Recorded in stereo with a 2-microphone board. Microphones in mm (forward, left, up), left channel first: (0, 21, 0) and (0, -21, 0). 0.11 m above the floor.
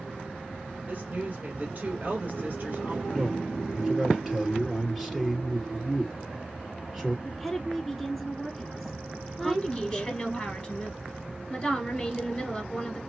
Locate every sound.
0.9 s a woman speaking: 35° right (ahead or behind), 1.6 m
3.1 s a man speaking: centre (ahead or behind), 2 m
7.2 s a woman speaking: centre (ahead or behind), 1.1 m
9.4 s a woman speaking: 20° left (ahead or behind), 1.2 m